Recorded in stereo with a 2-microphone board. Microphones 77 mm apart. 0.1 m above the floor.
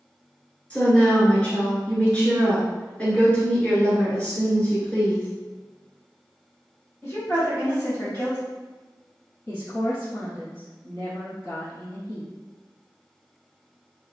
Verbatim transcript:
So now, my child, you may cheer up, and go to meet your lover as soon as you please." "Is your brother innocent or guilty?" His correspondence never got in a heap.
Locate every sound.
0.7 s a woman speaking: 20° left (ahead or behind), 1.1 m
7.0 s a woman speaking: 35° left (ahead or behind), 1.5 m
9.5 s a woman speaking: 35° left (ahead or behind), 1.7 m